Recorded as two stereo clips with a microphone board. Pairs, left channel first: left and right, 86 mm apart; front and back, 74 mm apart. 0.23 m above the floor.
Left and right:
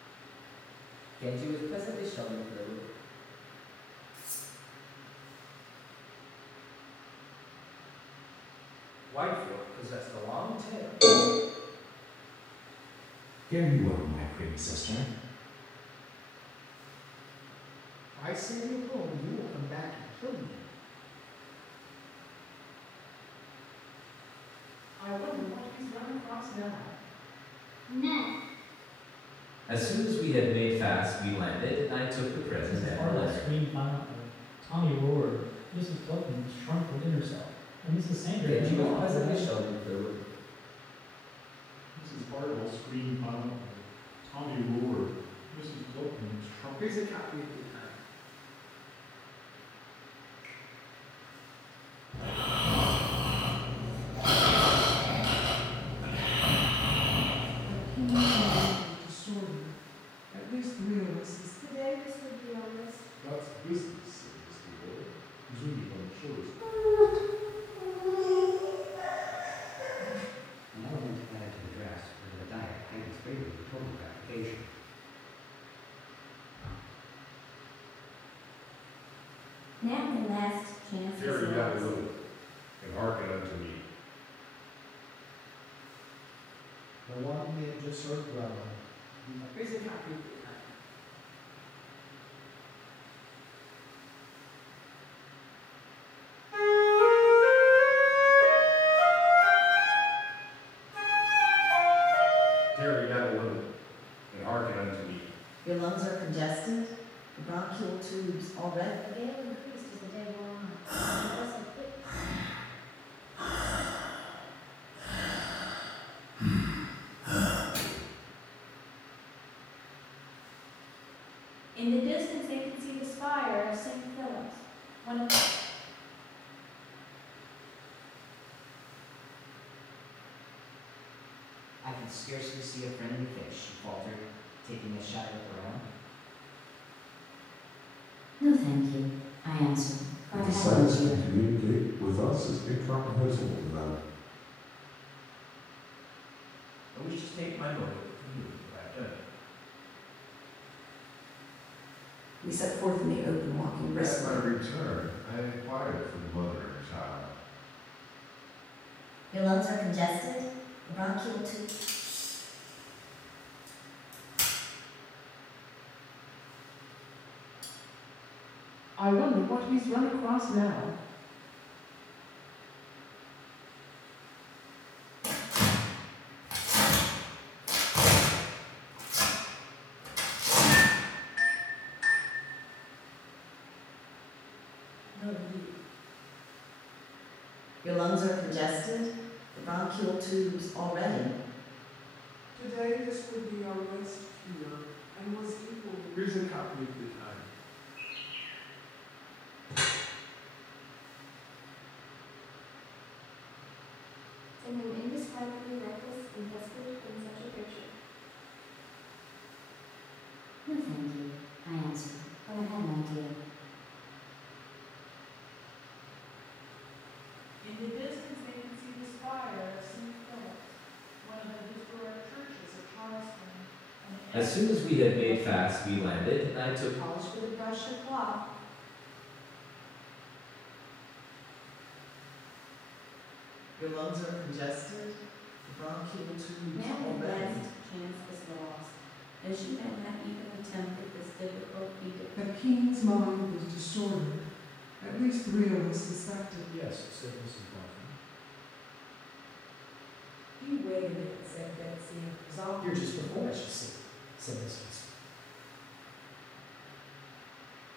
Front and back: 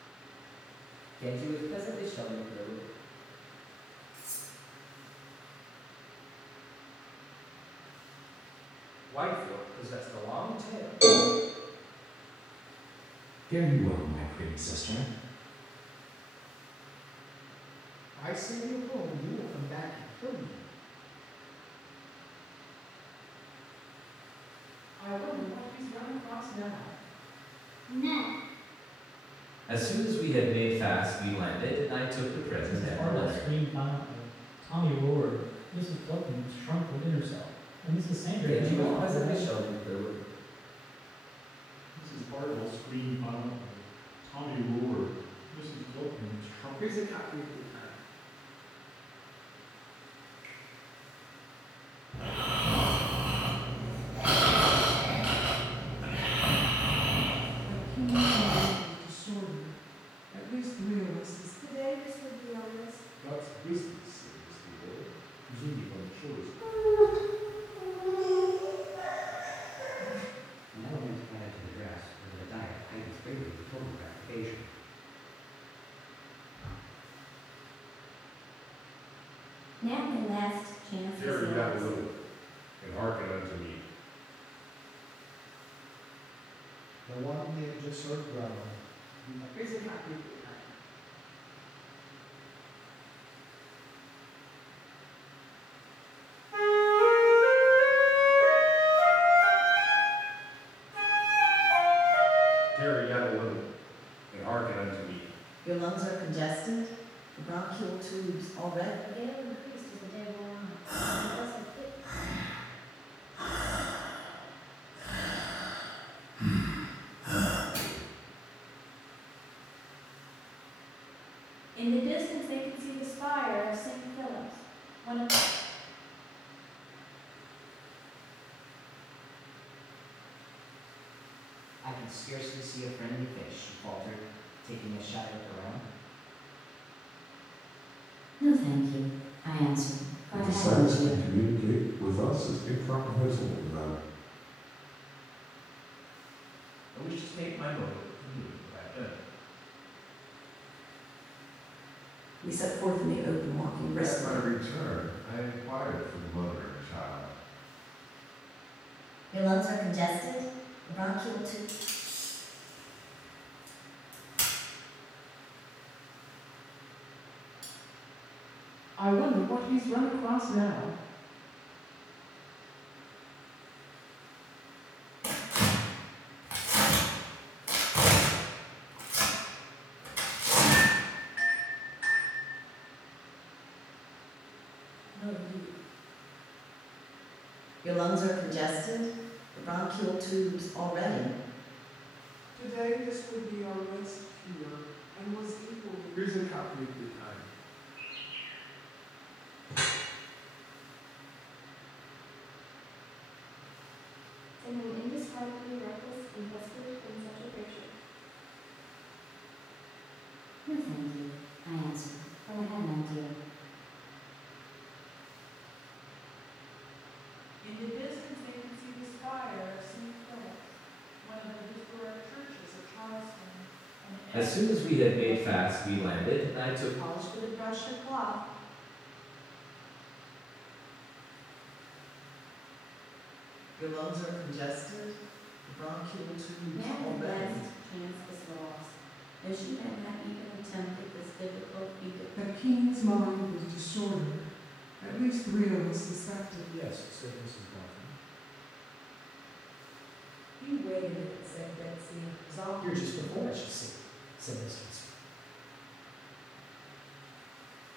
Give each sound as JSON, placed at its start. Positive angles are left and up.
{"t": 1.2, "sound": "a man speaking", "azimuth_deg": 0, "distance_m": 1.6}
{"t": 4.1, "sound": "cutlery clinking", "azimuth_deg": 25, "distance_m": 1.0}
{"t": 9.1, "sound": "a man speaking", "azimuth_deg": -65, "distance_m": 1.9}
{"t": 11.0, "sound": "a cowbell", "azimuth_deg": 175, "distance_m": 0.9}
{"t": 13.5, "sound": "a woman speaking", "azimuth_deg": 50, "distance_m": 1.2}
{"t": 18.2, "sound": "a man speaking", "azimuth_deg": -40, "distance_m": 1.7}
{"t": 25.0, "sound": "a woman speaking", "azimuth_deg": -65, "distance_m": 1.3}
{"t": 27.9, "sound": "a woman speaking", "azimuth_deg": 155, "distance_m": 1.1}
{"t": 29.7, "sound": "a man speaking", "azimuth_deg": -65, "distance_m": 1.5}
{"t": 32.7, "sound": "a man speaking", "azimuth_deg": 20, "distance_m": 1.4}
{"t": 38.5, "sound": "a man speaking", "azimuth_deg": -30, "distance_m": 1.9}
{"t": 42.0, "sound": "a man speaking", "azimuth_deg": -35, "distance_m": 1.9}
{"t": 46.8, "sound": "a man speaking", "azimuth_deg": 160, "distance_m": 1.0}
{"t": 50.4, "sound": "a finger snap", "azimuth_deg": -145, "distance_m": 0.9}
{"t": 52.1, "sound": "snoring", "azimuth_deg": -110, "distance_m": 0.6}
{"t": 57.7, "sound": "a woman speaking", "azimuth_deg": -10, "distance_m": 1.8}
{"t": 61.6, "sound": "a woman speaking", "azimuth_deg": 105, "distance_m": 1.3}
{"t": 63.2, "sound": "a man speaking", "azimuth_deg": 160, "distance_m": 1.6}
{"t": 66.6, "sound": "laughter", "azimuth_deg": -35, "distance_m": 1.8}
{"t": 70.7, "sound": "a man speaking", "azimuth_deg": 0, "distance_m": 1.7}
{"t": 76.5, "sound": "a whoosh", "azimuth_deg": 30, "distance_m": 1.5}
{"t": 79.8, "sound": "a woman speaking", "azimuth_deg": 100, "distance_m": 1.0}
{"t": 81.2, "sound": "a man speaking", "azimuth_deg": -175, "distance_m": 1.6}
{"t": 87.0, "sound": "a man speaking", "azimuth_deg": 105, "distance_m": 1.4}
{"t": 89.5, "sound": "a man speaking", "azimuth_deg": 175, "distance_m": 1.1}
{"t": 96.5, "sound": "a flute", "azimuth_deg": -175, "distance_m": 0.9}
{"t": 102.8, "sound": "a man speaking", "azimuth_deg": -70, "distance_m": 1.6}
{"t": 105.7, "sound": "a woman speaking", "azimuth_deg": 50, "distance_m": 1.1}
{"t": 109.0, "sound": "a woman speaking", "azimuth_deg": -45, "distance_m": 1.5}
{"t": 110.8, "sound": "a gasp", "azimuth_deg": -35, "distance_m": 2.0}
{"t": 117.7, "sound": "a microwave", "azimuth_deg": 150, "distance_m": 0.9}
{"t": 121.8, "sound": "a woman speaking", "azimuth_deg": 155, "distance_m": 1.3}
{"t": 125.3, "sound": "a camera shutter", "azimuth_deg": -70, "distance_m": 0.9}
{"t": 131.8, "sound": "a man speaking", "azimuth_deg": -70, "distance_m": 1.4}
{"t": 138.4, "sound": "a woman speaking", "azimuth_deg": -160, "distance_m": 1.3}
{"t": 140.3, "sound": "a man speaking", "azimuth_deg": -110, "distance_m": 1.3}
{"t": 146.9, "sound": "a man speaking", "azimuth_deg": 60, "distance_m": 1.7}
{"t": 152.4, "sound": "a woman speaking", "azimuth_deg": -135, "distance_m": 1.4}
{"t": 154.0, "sound": "a man speaking", "azimuth_deg": 120, "distance_m": 1.3}
{"t": 159.3, "sound": "a woman speaking", "azimuth_deg": -5, "distance_m": 1.7}
{"t": 161.7, "sound": "tape being pulled", "azimuth_deg": -50, "distance_m": 1.0}
{"t": 167.6, "sound": "cutlery clinking", "azimuth_deg": 90, "distance_m": 1.3}
{"t": 169.0, "sound": "a woman speaking", "azimuth_deg": -20, "distance_m": 1.3}
{"t": 175.2, "sound": "tearing paper", "azimuth_deg": -125, "distance_m": 0.6}
{"t": 180.7, "sound": "a microwave", "azimuth_deg": 175, "distance_m": 0.8}
{"t": 185.1, "sound": "a woman speaking", "azimuth_deg": 50, "distance_m": 1.6}
{"t": 187.8, "sound": "a woman speaking", "azimuth_deg": -75, "distance_m": 1.0}
{"t": 192.6, "sound": "a woman speaking", "azimuth_deg": -55, "distance_m": 2.0}
{"t": 196.2, "sound": "a man speaking", "azimuth_deg": 50, "distance_m": 1.2}
{"t": 198.0, "sound": "a bird", "azimuth_deg": -25, "distance_m": 1.4}
{"t": 199.7, "sound": "dripping", "azimuth_deg": 15, "distance_m": 1.6}
{"t": 204.6, "sound": "a woman speaking", "azimuth_deg": 5, "distance_m": 1.6}
{"t": 210.7, "sound": "a woman speaking", "azimuth_deg": 155, "distance_m": 1.4}
{"t": 217.6, "sound": "a woman speaking", "azimuth_deg": -60, "distance_m": 1.9}
{"t": 224.3, "sound": "a man speaking", "azimuth_deg": 160, "distance_m": 1.0}
{"t": 227.0, "sound": "a woman speaking", "azimuth_deg": -55, "distance_m": 1.6}
{"t": 233.8, "sound": "a woman speaking", "azimuth_deg": 95, "distance_m": 1.8}
{"t": 236.7, "sound": "a woman speaking", "azimuth_deg": -30, "distance_m": 2.0}
{"t": 242.4, "sound": "a woman speaking", "azimuth_deg": 30, "distance_m": 1.5}
{"t": 246.7, "sound": "a man speaking", "azimuth_deg": -15, "distance_m": 1.9}
{"t": 250.6, "sound": "a woman speaking", "azimuth_deg": -105, "distance_m": 1.1}
{"t": 252.8, "sound": "a man speaking", "azimuth_deg": 135, "distance_m": 1.6}